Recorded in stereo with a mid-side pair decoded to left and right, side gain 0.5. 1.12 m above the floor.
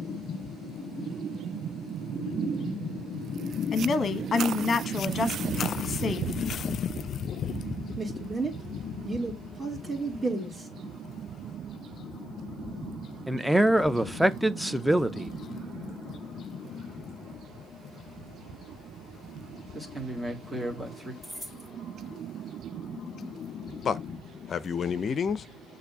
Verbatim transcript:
And Millie, I mean the natural adjustment, is safe. Mister Bennett, you look positively bilious. An air of affected civility. This can be made clear by three. But, have you any meetings?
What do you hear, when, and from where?
3.7 s a woman speaking: 40° left, 1.0 m
8.0 s a man speaking: 10° right, 2 m
13.3 s a man speaking: straight ahead, 0.6 m
19.7 s a man speaking: 15° right, 1.9 m
21.2 s keys jangling: straight ahead, 2.5 m
23.9 s a man speaking: 45° left, 0.6 m